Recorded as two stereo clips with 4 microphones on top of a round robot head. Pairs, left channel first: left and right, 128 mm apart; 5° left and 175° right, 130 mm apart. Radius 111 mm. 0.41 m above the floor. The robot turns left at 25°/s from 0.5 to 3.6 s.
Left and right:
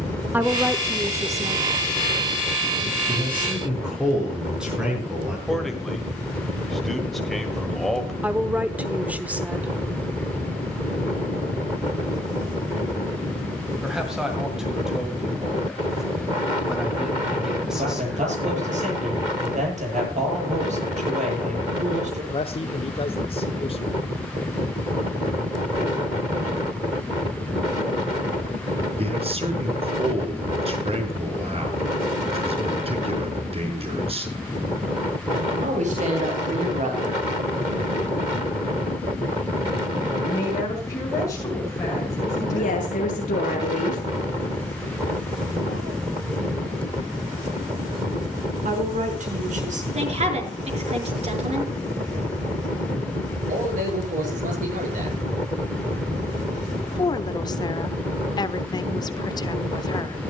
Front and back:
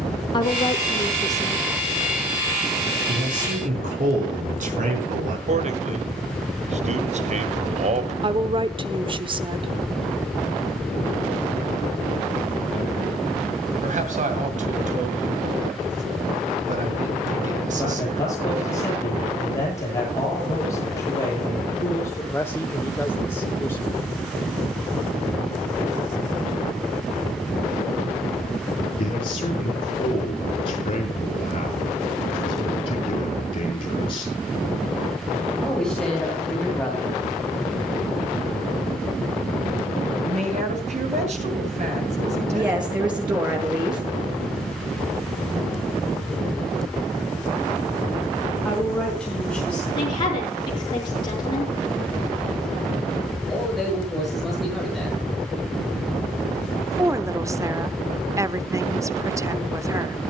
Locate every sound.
0.3 s a woman speaking: 20° right, 1.6 m; by 1.7 s 50° right, 1.6 m
3.1 s a man speaking: 160° right, 5 m; by 5.4 s 175° right, 5 m
5.5 s a man speaking: straight behind, 1.9 m
8.2 s a woman speaking: 165° right, 1.2 m
13.8 s a man speaking: 175° right, 2 m
17.8 s a man speaking: 70° right, 10 m
22.3 s a man speaking: 70° left, 1.2 m
29.0 s a man speaking: 50° right, 5.5 m
35.6 s a woman speaking: 80° right, 3.5 m
40.2 s a woman speaking: 160° left, 6.5 m
42.4 s a woman speaking: 125° left, 5.5 m
48.6 s a woman speaking: 80° right, 6.5 m
50.0 s a woman speaking: 60° right, 6 m
53.5 s a man speaking: 85° right, 8 m
56.9 s a woman speaking: 130° left, 1.0 m